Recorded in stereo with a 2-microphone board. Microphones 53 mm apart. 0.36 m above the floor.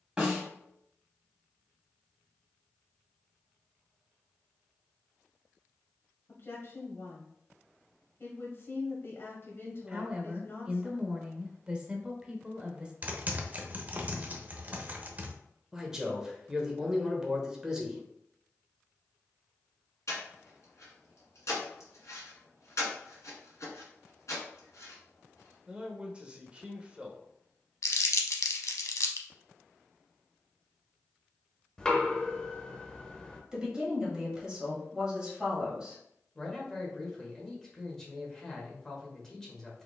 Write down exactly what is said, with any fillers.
Objection one. It would seem that the active intellect is However, not in the morning, the simple people of the... By Jove, you're the only one aboard that's busy. Then I went to see King Philip. The beginning of the epistle was as follows. Write out very briefly any experience you may have had involving the teachings of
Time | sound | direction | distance
0.2 | a snare drum | 15° right (ahead or behind) | 2.5 m
6.3 | a woman speaking | 50° left (ahead or behind) | 1.4 m
9.9 | a woman speaking | 20° right (ahead or behind) | 0.9 m
13.0 | typing on a keyboard | 30° right (ahead or behind) | 0.7 m
15.7 | a man speaking | 10° right (ahead or behind) | 1.0 m
20.1 | breathing | 75° left (ahead or behind) | 1.9 m
25.7 | a man speaking | 20° right (ahead or behind) | 0.8 m
27.8 | crumpling | 85° left | 0.7 m
31.8 | knocking | 15° left (ahead or behind) | 0.7 m
33.5 | a woman speaking | 15° right (ahead or behind) | 2 m
36.4 | a man speaking | 10° left (ahead or behind) | 1.3 m